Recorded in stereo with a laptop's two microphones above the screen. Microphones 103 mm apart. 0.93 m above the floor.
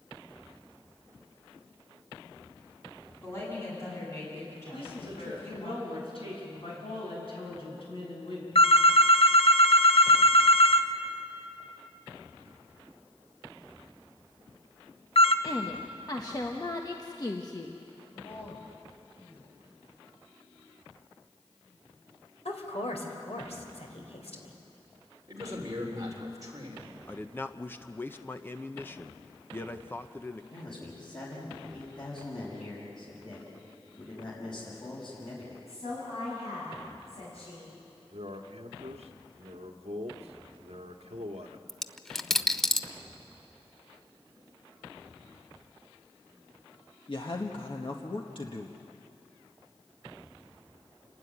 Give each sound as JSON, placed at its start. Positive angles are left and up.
{"t": 3.2, "sound": "a woman speaking", "side_deg": 25, "distance_m": 9.0}
{"t": 4.7, "sound": "a woman speaking", "side_deg": 60, "distance_m": 6.0}
{"t": 8.6, "sound": "a phone ringing", "side_deg": 65, "distance_m": 0.9}
{"t": 15.4, "sound": "a woman speaking", "side_deg": 35, "distance_m": 0.9}
{"t": 18.1, "sound": "a man speaking", "side_deg": 75, "distance_m": 5.5}
{"t": 22.4, "sound": "a woman speaking", "side_deg": 80, "distance_m": 3.5}
{"t": 25.3, "sound": "a man speaking", "side_deg": -35, "distance_m": 3.5}
{"t": 27.1, "sound": "a man speaking", "side_deg": 20, "distance_m": 0.7}
{"t": 30.5, "sound": "a man speaking", "side_deg": 50, "distance_m": 6.0}
{"t": 35.7, "sound": "a woman speaking", "side_deg": 75, "distance_m": 6.0}
{"t": 38.1, "sound": "a man speaking", "side_deg": -80, "distance_m": 1.5}
{"t": 41.7, "sound": "a dropped coin", "side_deg": 5, "distance_m": 0.7}
{"t": 47.1, "sound": "a man speaking", "side_deg": 55, "distance_m": 1.4}